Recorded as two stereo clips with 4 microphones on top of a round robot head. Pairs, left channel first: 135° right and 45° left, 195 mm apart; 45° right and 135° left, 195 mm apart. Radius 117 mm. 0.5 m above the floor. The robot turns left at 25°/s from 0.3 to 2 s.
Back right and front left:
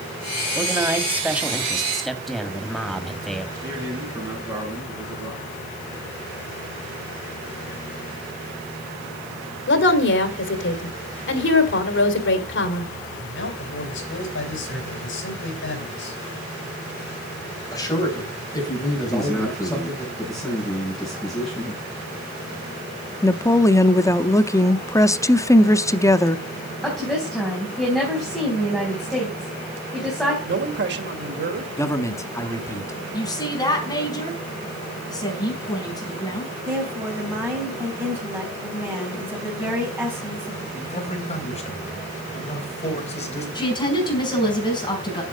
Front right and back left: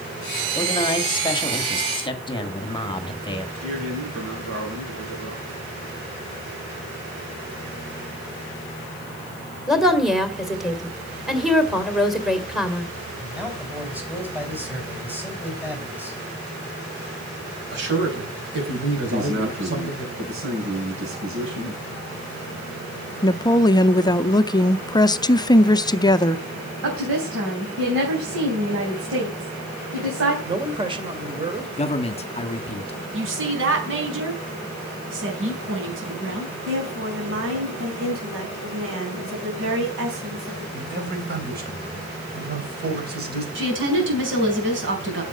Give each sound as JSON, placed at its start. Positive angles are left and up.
{"t": 0.6, "sound": "a man speaking", "azimuth_deg": -10, "distance_m": 1.4}
{"t": 3.5, "sound": "a man speaking", "azimuth_deg": 120, "distance_m": 6.0}
{"t": 9.7, "sound": "a woman speaking", "azimuth_deg": -140, "distance_m": 2.0}
{"t": 13.2, "sound": "a man speaking", "azimuth_deg": -145, "distance_m": 4.0}
{"t": 17.7, "sound": "a man speaking", "azimuth_deg": 155, "distance_m": 4.5}
{"t": 19.1, "sound": "a man speaking", "azimuth_deg": 140, "distance_m": 5.5}
{"t": 23.2, "sound": "a woman speaking", "azimuth_deg": -80, "distance_m": 0.7}
{"t": 26.8, "sound": "a woman speaking", "azimuth_deg": 140, "distance_m": 4.0}
{"t": 30.4, "sound": "a man speaking", "azimuth_deg": 70, "distance_m": 2.0}
{"t": 31.8, "sound": "a man speaking", "azimuth_deg": -70, "distance_m": 1.4}
{"t": 33.1, "sound": "a woman speaking", "azimuth_deg": 155, "distance_m": 4.0}
{"t": 36.6, "sound": "a woman speaking", "azimuth_deg": 125, "distance_m": 5.0}
{"t": 40.7, "sound": "a man speaking", "azimuth_deg": 170, "distance_m": 3.5}
{"t": 43.5, "sound": "a woman speaking", "azimuth_deg": 160, "distance_m": 5.5}